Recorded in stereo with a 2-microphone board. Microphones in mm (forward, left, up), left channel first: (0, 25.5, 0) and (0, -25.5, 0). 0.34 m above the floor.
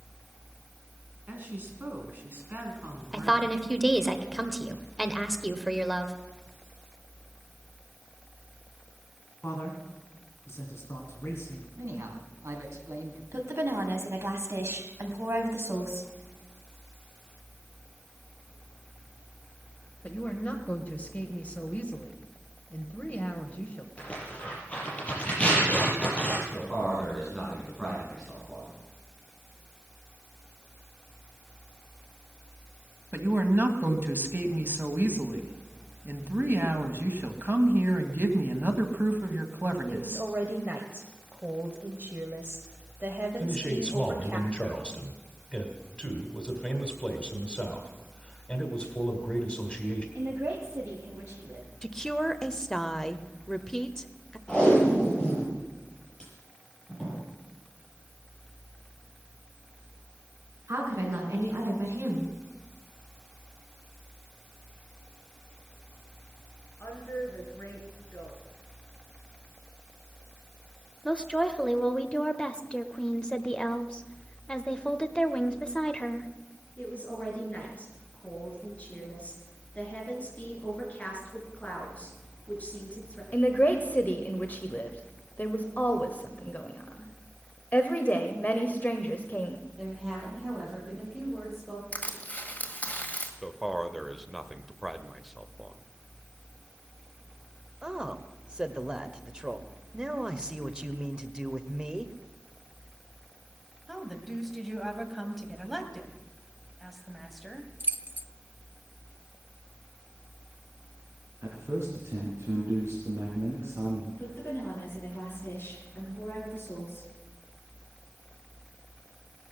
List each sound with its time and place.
1.3 s a woman speaking: 40° right (ahead or behind), 3.5 m
3.1 s a woman speaking: 10° right (ahead or behind), 1.2 m
9.4 s a man speaking: 60° left (ahead or behind), 3.5 m
11.8 s a man speaking: 65° right (ahead or behind), 3.5 m
13.3 s a woman speaking: 60° right (ahead or behind), 3 m
20.0 s a woman speaking: 35° left (ahead or behind), 1.3 m
24.0 s tearing paper: 25° left (ahead or behind), 5.5 m
26.5 s a man speaking: 10° left (ahead or behind), 4 m
33.1 s a woman speaking: 45° right (ahead or behind), 1.8 m
39.9 s a woman speaking: 45° right (ahead or behind), 1.3 m
43.4 s a man speaking: 20° left (ahead or behind), 2 m
50.1 s a woman speaking: 65° right (ahead or behind), 1.8 m
51.8 s a woman speaking: 10° left (ahead or behind), 0.8 m
54.5 s tape being pulled: 15° left (ahead or behind), 8.5 m
60.7 s a woman speaking: 70° right (ahead or behind), 4.5 m
66.8 s a woman speaking: 65° left (ahead or behind), 4 m
71.0 s a woman speaking: 20° left (ahead or behind), 0.9 m
76.8 s a woman speaking: 25° left (ahead or behind), 5 m
83.3 s a woman speaking: 35° left (ahead or behind), 1.2 m
89.8 s a woman speaking: 10° right (ahead or behind), 9 m
91.9 s crushing: 35° left (ahead or behind), 1.8 m
93.4 s a man speaking: centre (ahead or behind), 0.9 m
97.8 s a man speaking: 15° right (ahead or behind), 1.0 m
103.9 s a woman speaking: centre (ahead or behind), 2 m
107.8 s keys jangling: 35° right (ahead or behind), 0.7 m
111.4 s a man speaking: 55° right (ahead or behind), 3 m
114.2 s a woman speaking: 45° left (ahead or behind), 5.5 m